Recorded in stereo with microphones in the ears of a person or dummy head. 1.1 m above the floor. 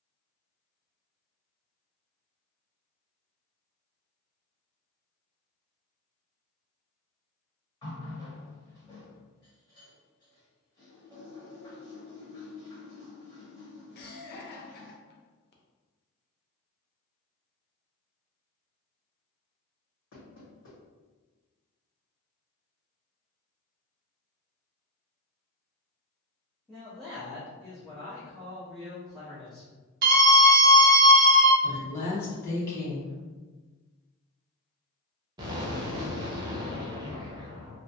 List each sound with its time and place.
7.8 s a running tap: 25° left (ahead or behind), 0.9 m
13.9 s laughter: 50° left (ahead or behind), 0.6 m
20.1 s knocking: 70° left (ahead or behind), 1.2 m
26.7 s a man speaking: centre (ahead or behind), 0.6 m
30.0 s a scream: 45° right (ahead or behind), 0.6 m
31.6 s a woman speaking: 15° left (ahead or behind), 1.0 m
35.4 s an explosion: 20° right (ahead or behind), 0.6 m